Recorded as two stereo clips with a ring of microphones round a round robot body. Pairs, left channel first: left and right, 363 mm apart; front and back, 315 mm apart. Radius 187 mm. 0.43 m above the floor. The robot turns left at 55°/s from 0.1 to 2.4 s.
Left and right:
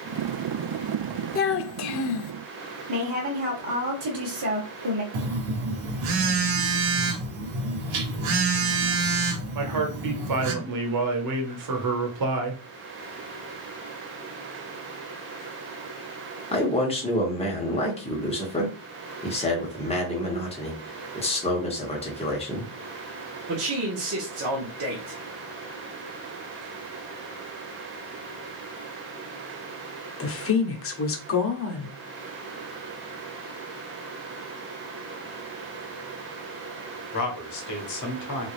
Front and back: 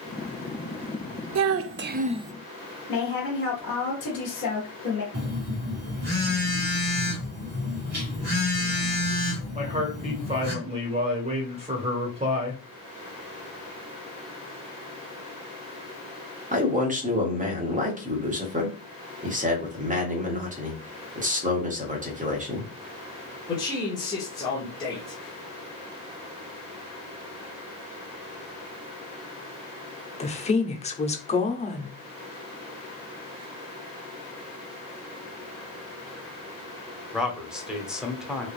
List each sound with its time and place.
1.4 s a child speaking: 155° left, 0.5 m; by 2.3 s 100° left, 0.5 m
2.9 s a woman speaking: 55° right, 1.2 m
5.1 s a phone buzzing: 115° right, 0.9 m
9.5 s a man speaking: 110° right, 1.2 m
16.5 s a man speaking: 145° left, 1.2 m
23.5 s a man speaking: 70° right, 1.0 m
30.2 s a woman speaking: 60° left, 0.9 m
37.1 s a man speaking: 90° left, 1.2 m